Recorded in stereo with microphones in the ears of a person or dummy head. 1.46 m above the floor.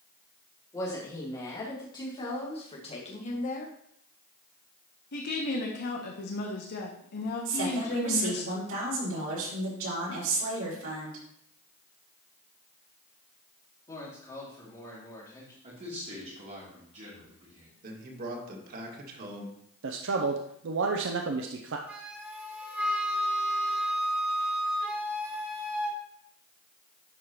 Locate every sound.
0.7 s a woman speaking: 20° left (ahead or behind), 3 m; by 3.7 s 50° left (ahead or behind), 1.0 m
5.1 s a woman speaking: 60° left (ahead or behind), 1.0 m
7.5 s a woman speaking: 90° right, 4.5 m
13.9 s a man speaking: 25° left (ahead or behind), 3 m
15.6 s a man speaking: 40° right (ahead or behind), 3 m
17.8 s a man speaking: 55° right (ahead or behind), 1.9 m
19.8 s a man speaking: 70° right (ahead or behind), 0.6 m
21.9 s a flute: 5° right (ahead or behind), 0.9 m